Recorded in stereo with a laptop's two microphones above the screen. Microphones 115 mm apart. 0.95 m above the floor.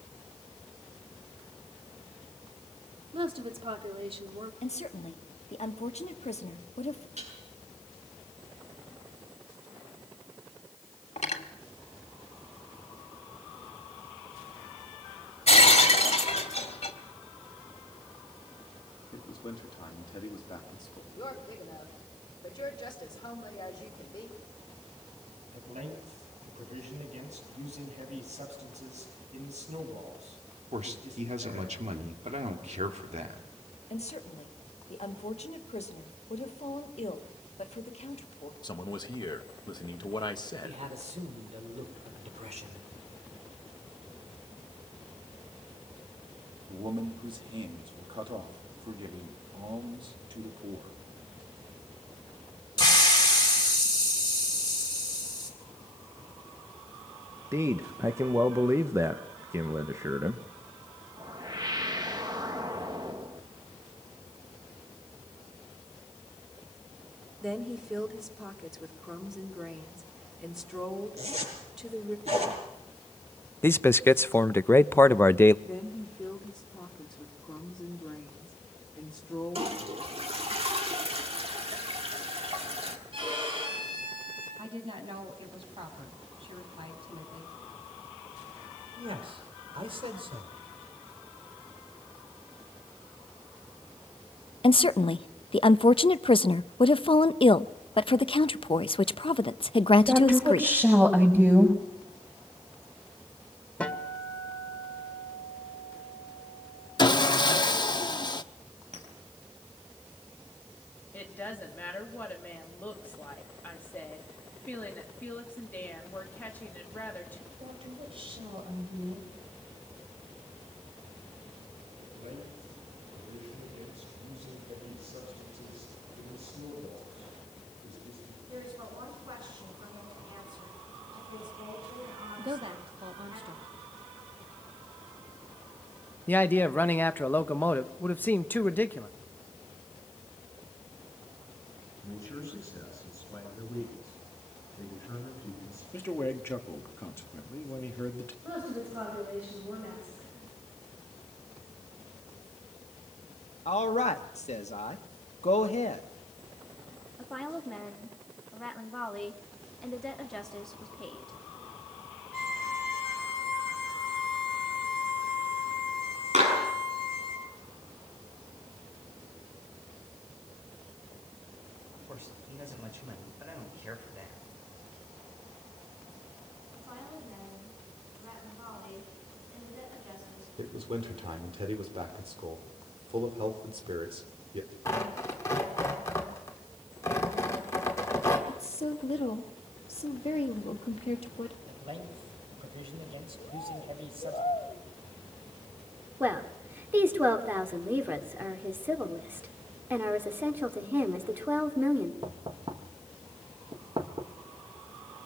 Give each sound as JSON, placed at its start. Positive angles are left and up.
{"t": 3.1, "sound": "a woman speaking", "side_deg": -50, "distance_m": 1.7}
{"t": 4.6, "sound": "a woman speaking", "side_deg": 70, "distance_m": 1.3}
{"t": 7.2, "sound": "dishes clattering", "side_deg": -85, "distance_m": 7.5}
{"t": 11.2, "sound": "cutlery clinking", "side_deg": 80, "distance_m": 1.5}
{"t": 15.5, "sound": "breaking glass", "side_deg": 65, "distance_m": 1.9}
{"t": 19.1, "sound": "a man speaking", "side_deg": 40, "distance_m": 2.5}
{"t": 21.1, "sound": "a woman speaking", "side_deg": 40, "distance_m": 2.5}
{"t": 25.5, "sound": "a man speaking", "side_deg": -80, "distance_m": 6.0}
{"t": 30.7, "sound": "a man speaking", "side_deg": -75, "distance_m": 2.0}
{"t": 33.9, "sound": "a woman speaking", "side_deg": 70, "distance_m": 1.8}
{"t": 38.6, "sound": "a man speaking", "side_deg": 40, "distance_m": 1.1}
{"t": 40.6, "sound": "a man speaking", "side_deg": -75, "distance_m": 4.0}
{"t": 46.7, "sound": "a man speaking", "side_deg": -45, "distance_m": 2.0}
{"t": 52.8, "sound": "a hiss", "side_deg": 40, "distance_m": 2.5}
{"t": 57.5, "sound": "a man speaking", "side_deg": -25, "distance_m": 0.9}
{"t": 61.2, "sound": "a whoosh", "side_deg": -35, "distance_m": 1.1}
{"t": 67.4, "sound": "a woman speaking", "side_deg": -5, "distance_m": 3.0}
{"t": 71.2, "sound": "a zipper", "side_deg": -70, "distance_m": 7.5}
{"t": 73.6, "sound": "a man speaking", "side_deg": 20, "distance_m": 0.6}
{"t": 75.7, "sound": "a woman speaking", "side_deg": 10, "distance_m": 2.0}
{"t": 79.5, "sound": "a toilet flushing", "side_deg": -60, "distance_m": 1.8}
{"t": 83.1, "sound": "a violin", "side_deg": -50, "distance_m": 5.0}
{"t": 84.6, "sound": "a woman speaking", "side_deg": -50, "distance_m": 5.5}
{"t": 89.0, "sound": "a man speaking", "side_deg": -50, "distance_m": 4.0}
{"t": 94.6, "sound": "a woman speaking", "side_deg": 50, "distance_m": 0.6}
{"t": 100.0, "sound": "a woman speaking", "side_deg": -20, "distance_m": 5.0}
{"t": 103.8, "sound": "a guitar", "side_deg": 10, "distance_m": 1.9}
{"t": 107.0, "sound": "sawing", "side_deg": 40, "distance_m": 0.9}
{"t": 108.9, "sound": "a clink", "side_deg": -85, "distance_m": 4.0}
{"t": 111.1, "sound": "a woman speaking", "side_deg": 15, "distance_m": 2.0}
{"t": 117.5, "sound": "a woman speaking", "side_deg": -50, "distance_m": 4.5}
{"t": 122.0, "sound": "a man speaking", "side_deg": -80, "distance_m": 9.5}
{"t": 128.5, "sound": "a woman speaking", "side_deg": -40, "distance_m": 9.0}
{"t": 132.4, "sound": "a woman speaking", "side_deg": -50, "distance_m": 1.2}
{"t": 136.3, "sound": "a man speaking", "side_deg": 15, "distance_m": 0.6}
{"t": 142.0, "sound": "a man speaking", "side_deg": 25, "distance_m": 10.0}
{"t": 145.9, "sound": "a man speaking", "side_deg": 20, "distance_m": 1.5}
{"t": 148.4, "sound": "a woman speaking", "side_deg": -15, "distance_m": 5.0}
{"t": 153.7, "sound": "a man speaking", "side_deg": 75, "distance_m": 1.2}
{"t": 157.2, "sound": "a woman speaking", "side_deg": 5, "distance_m": 1.8}
{"t": 162.3, "sound": "a violin", "side_deg": 10, "distance_m": 8.5}
{"t": 166.3, "sound": "a clap", "side_deg": -85, "distance_m": 7.0}
{"t": 172.1, "sound": "a man speaking", "side_deg": -20, "distance_m": 3.5}
{"t": 176.7, "sound": "a woman speaking", "side_deg": -15, "distance_m": 8.5}
{"t": 180.6, "sound": "a man speaking", "side_deg": -55, "distance_m": 2.5}
{"t": 184.8, "sound": "tearing paper", "side_deg": 25, "distance_m": 1.7}
{"t": 188.5, "sound": "a woman speaking", "side_deg": 60, "distance_m": 1.7}
{"t": 191.7, "sound": "a man speaking", "side_deg": -55, "distance_m": 6.0}
{"t": 193.4, "sound": "a bird", "side_deg": 75, "distance_m": 1.7}
{"t": 196.2, "sound": "a woman speaking", "side_deg": -20, "distance_m": 2.5}
{"t": 202.2, "sound": "knocking", "side_deg": -45, "distance_m": 1.1}